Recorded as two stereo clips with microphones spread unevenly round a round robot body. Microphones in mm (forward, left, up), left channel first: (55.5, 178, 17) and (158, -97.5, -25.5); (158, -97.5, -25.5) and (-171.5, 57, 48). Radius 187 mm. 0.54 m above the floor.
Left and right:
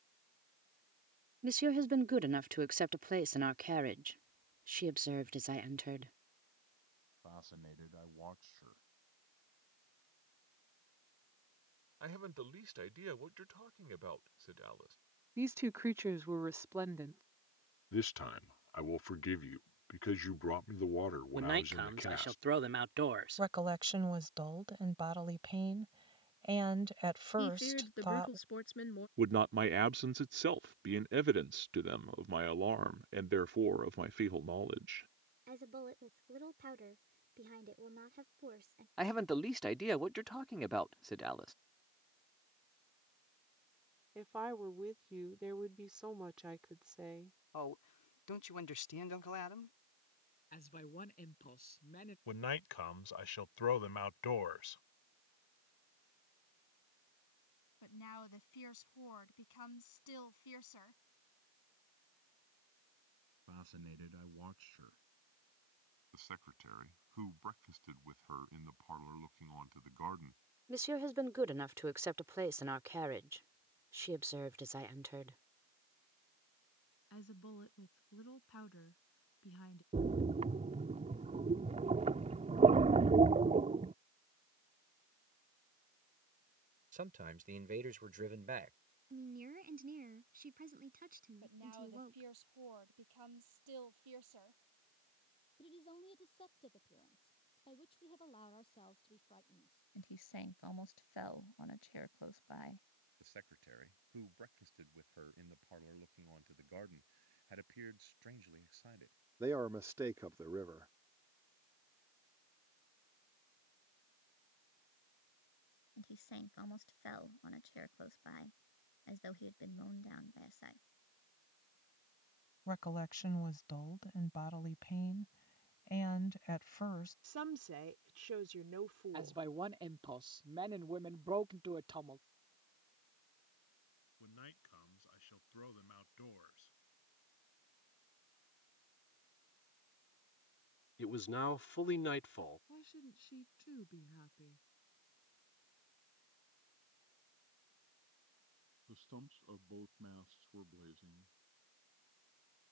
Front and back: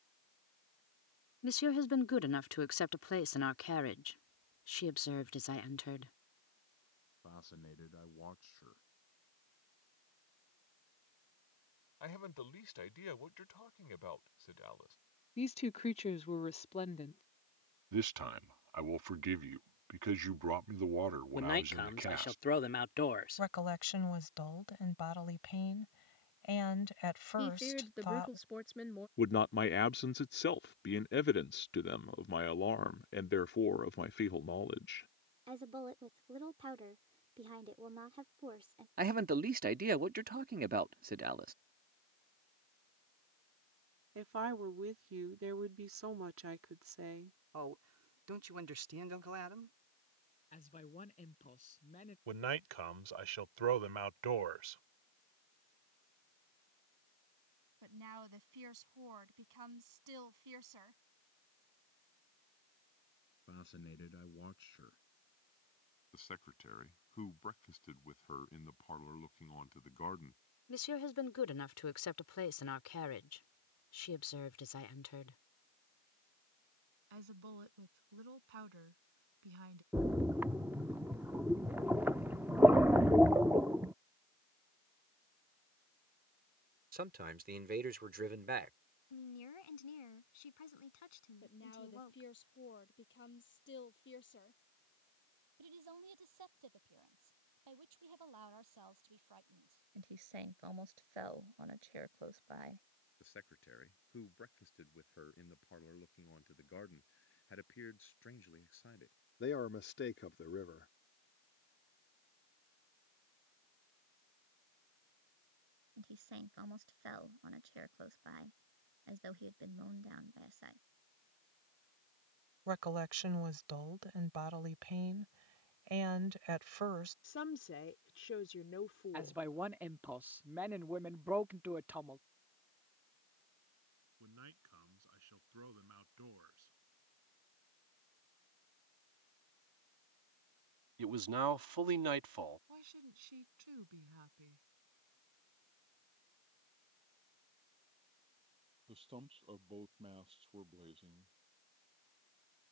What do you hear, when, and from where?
1.4 s a woman speaking: 30° right
7.2 s a man speaking: 75° right
12.0 s a man speaking: 40° right
15.4 s a woman speaking: 15° right
17.9 s a man speaking: 140° left
21.4 s a man speaking: 65° right
23.4 s a woman speaking: 5° left
27.4 s a woman speaking: 65° left
29.2 s a man speaking: 60° right
35.5 s a woman speaking: 120° right
39.0 s a man speaking: 140° right
44.1 s a woman speaking: 150° right
47.5 s a man speaking: 100° left
50.5 s a man speaking: 50° left
52.3 s a man speaking: 130° left
57.8 s a woman speaking: 120° left
63.5 s a man speaking: 85° right
66.1 s a man speaking: 100° right
70.7 s a woman speaking: 5° left
77.1 s a woman speaking: 170° left
79.9 s a splash: 105° right
86.9 s a man speaking: 135° right
89.1 s a woman speaking: 5° right
91.4 s a woman speaking: 85° right
95.6 s a woman speaking: 175° right
100.0 s a woman speaking: 140° left
103.2 s a man speaking: 85° right
109.4 s a man speaking: 5° right
116.0 s a woman speaking: 125° left
122.7 s a woman speaking: straight behind
127.2 s a woman speaking: 70° right
129.1 s a man speaking: 100° right
134.2 s a man speaking: 105° left
141.0 s a man speaking: 165° left
142.7 s a woman speaking: 175° left
148.9 s a man speaking: 130° right